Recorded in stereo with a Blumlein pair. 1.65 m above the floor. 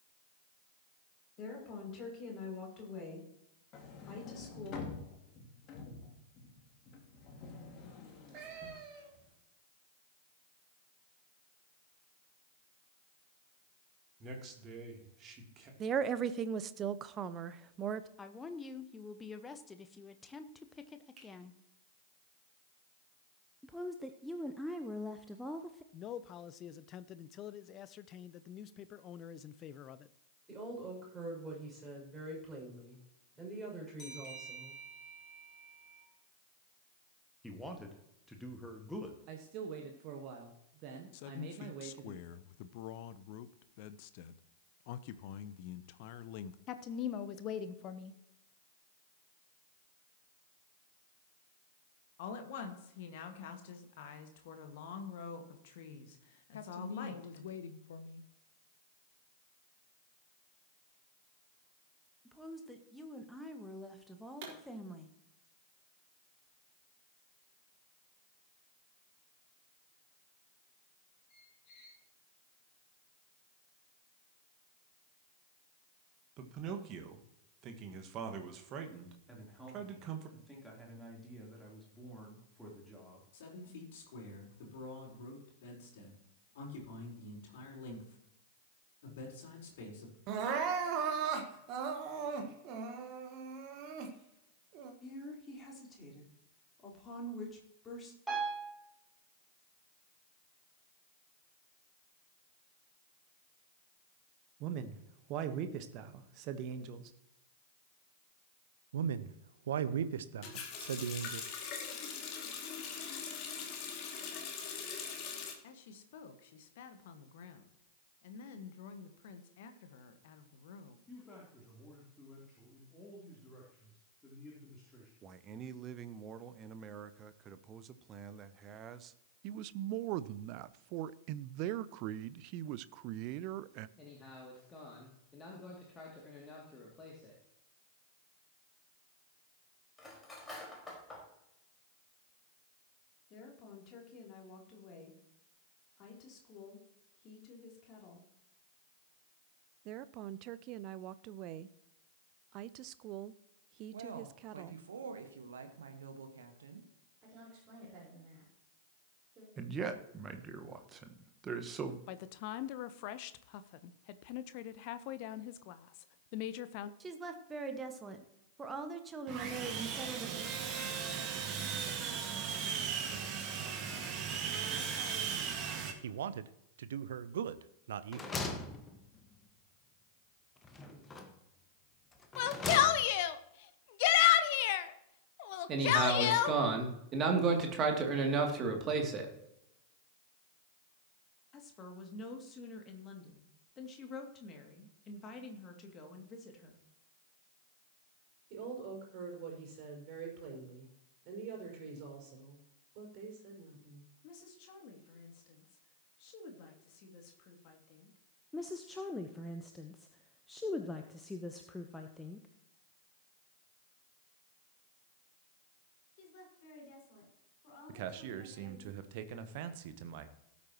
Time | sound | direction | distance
1.4 | a woman speaking | 30° left | 7 m
3.7 | a sliding door | 35° left | 2 m
8.1 | a cat meowing | 35° right | 5.5 m
14.2 | a man speaking | 30° right | 3 m
15.8 | a woman speaking | 30° right | 0.7 m
18.2 | a woman speaking | 15° left | 1.1 m
21.2 | a finger snap | 20° right | 5 m
23.6 | a woman speaking | straight ahead | 0.7 m
25.9 | a man speaking | 30° left | 0.7 m
30.5 | a woman speaking | 15° right | 6.5 m
34.0 | a bell | 20° left | 6.5 m
37.4 | a man speaking | 5° left | 1.7 m
39.3 | a man speaking | 40° right | 1.5 m
41.1 | a man speaking | 50° left | 0.8 m
46.7 | a woman speaking | 35° left | 0.9 m
52.2 | a woman speaking | 55° left | 1.8 m
56.5 | a woman speaking | 65° left | 0.8 m
62.2 | a woman speaking | straight ahead | 1.7 m
64.4 | a pop | 45° right | 5 m
71.3 | a squeak | 35° left | 5 m
76.4 | a man speaking | 35° right | 1.7 m
79.3 | a woman speaking | straight ahead | 3.5 m
83.3 | a man speaking | 55° left | 4.5 m
90.3 | crying | 40° right | 1.6 m
95.0 | a woman speaking | 20° left | 4 m
98.3 | a piano | 5° right | 6.5 m
104.6 | a man speaking | 40° right | 1.2 m
108.9 | a man speaking | 60° right | 0.8 m
110.4 | a running tap | 40° left | 2.5 m
115.6 | a woman speaking | 55° left | 1.4 m
121.1 | a man speaking | 10° left | 3.5 m
125.2 | a man speaking | 30° right | 0.8 m
129.4 | a man speaking | 45° right | 0.5 m
134.0 | a man speaking | 20° left | 2.5 m
140.0 | cutlery clinking | 10° left | 4.5 m
143.3 | a woman speaking | 35° left | 3 m
149.8 | a woman speaking | 40° right | 0.5 m
153.9 | a woman speaking | 65° right | 1.6 m
157.2 | a woman speaking | 25° right | 5 m
159.6 | a man speaking | 25° right | 1.4 m
162.1 | a woman speaking | 45° left | 0.8 m
167.0 | a woman speaking | 20° right | 1.6 m
169.3 | sawing | 35° right | 1.8 m
176.0 | a man speaking | 60° right | 0.6 m
178.1 | a rattle | 15° left | 1.6 m
182.4 | a shout | 50° left | 1.0 m
185.7 | a man speaking | 30° right | 2.5 m
191.5 | a woman speaking | 25° left | 2.5 m
198.5 | a woman speaking | 45° right | 5.5 m
204.2 | a woman speaking | 45° left | 3 m
208.5 | a woman speaking | 10° left | 1.0 m
216.2 | a woman speaking | 50° left | 5.5 m
217.9 | a man speaking | 50° right | 1.1 m